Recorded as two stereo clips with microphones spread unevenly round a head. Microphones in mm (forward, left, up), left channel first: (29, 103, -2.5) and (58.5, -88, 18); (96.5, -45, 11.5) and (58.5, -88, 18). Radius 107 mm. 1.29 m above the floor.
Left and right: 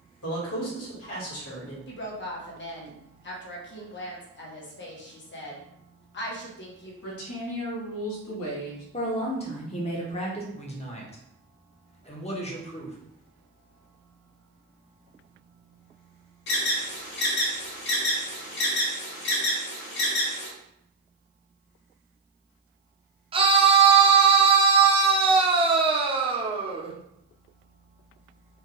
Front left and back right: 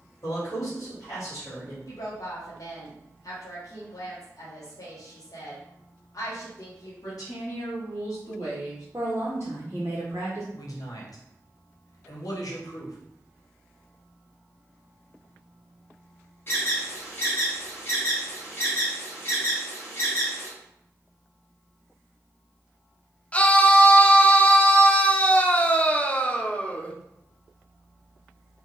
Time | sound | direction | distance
0.2 | a man speaking | 110° left | 1.9 m
1.9 | a woman speaking | 75° left | 1.1 m
7.0 | a woman speaking | 95° left | 1.4 m
8.9 | a woman speaking | 160° left | 0.6 m
10.5 | a man speaking | 40° left | 1.0 m
16.5 | an alarm | 105° left | 1.0 m
23.3 | a scream | 15° right | 0.8 m